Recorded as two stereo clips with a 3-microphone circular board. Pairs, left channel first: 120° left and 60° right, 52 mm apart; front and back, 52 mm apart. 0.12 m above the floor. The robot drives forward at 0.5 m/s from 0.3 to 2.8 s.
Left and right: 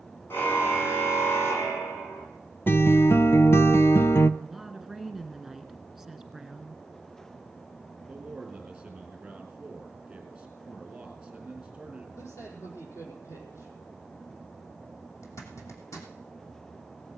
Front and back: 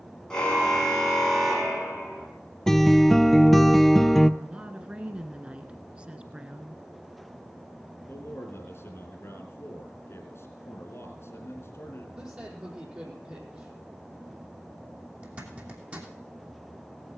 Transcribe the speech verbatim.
lot of rain in the night, says Brown. The Lord let us in on the ground floor, gave us corner lots, and then started... Who said Boogie couldn't pitch?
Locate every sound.
0.3 s a car horn: 75° left, 3.5 m; by 2.3 s 95° left, 3 m
2.7 s a guitar: 75° left, 0.5 m; by 4.3 s 85° left, 0.5 m
4.4 s a woman speaking: 155° right, 1.6 m
8.1 s a man speaking: 15° left, 3 m
12.2 s a man speaking: 115° left, 4 m
15.2 s a zipper: 115° left, 2.5 m